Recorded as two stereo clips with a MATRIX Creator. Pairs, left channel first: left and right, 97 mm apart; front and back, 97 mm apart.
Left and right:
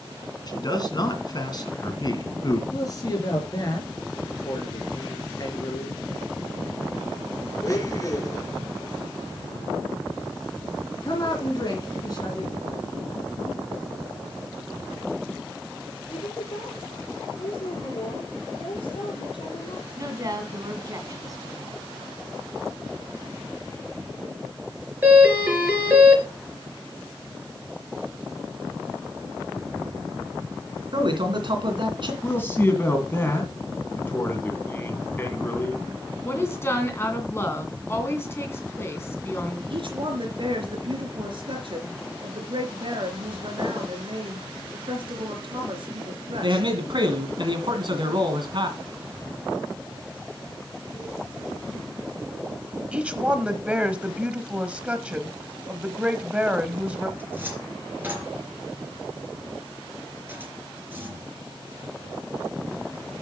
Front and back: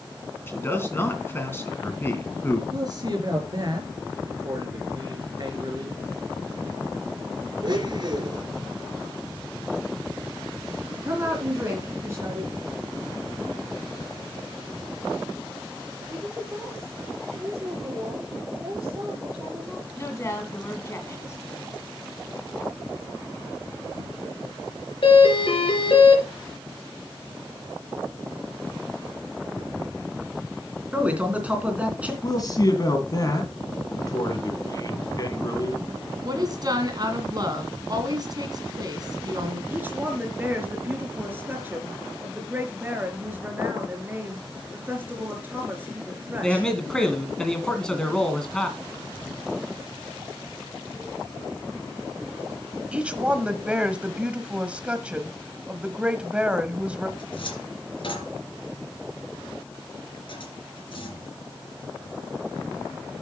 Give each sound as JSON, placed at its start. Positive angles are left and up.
{"t": 0.5, "sound": "a man speaking", "azimuth_deg": 60, "distance_m": 2.5}
{"t": 2.7, "sound": "a man speaking", "azimuth_deg": 135, "distance_m": 4.5}
{"t": 7.6, "sound": "a blender", "azimuth_deg": 140, "distance_m": 2.5}
{"t": 11.0, "sound": "a woman speaking", "azimuth_deg": 125, "distance_m": 2.5}
{"t": 16.1, "sound": "a woman speaking", "azimuth_deg": 115, "distance_m": 6.5}
{"t": 20.0, "sound": "a woman speaking", "azimuth_deg": -55, "distance_m": 2.5}
{"t": 25.0, "sound": "a doorbell", "azimuth_deg": -20, "distance_m": 4.0}
{"t": 30.9, "sound": "a man speaking", "azimuth_deg": -105, "distance_m": 3.0}
{"t": 32.2, "sound": "a man speaking", "azimuth_deg": 30, "distance_m": 2.5}
{"t": 36.2, "sound": "a woman speaking", "azimuth_deg": 145, "distance_m": 2.5}
{"t": 39.7, "sound": "a woman speaking", "azimuth_deg": -115, "distance_m": 3.5}
{"t": 46.4, "sound": "a man speaking", "azimuth_deg": -80, "distance_m": 2.5}
{"t": 52.9, "sound": "a woman speaking", "azimuth_deg": -135, "distance_m": 0.9}
{"t": 57.2, "sound": "a cupboard door", "azimuth_deg": -20, "distance_m": 4.0}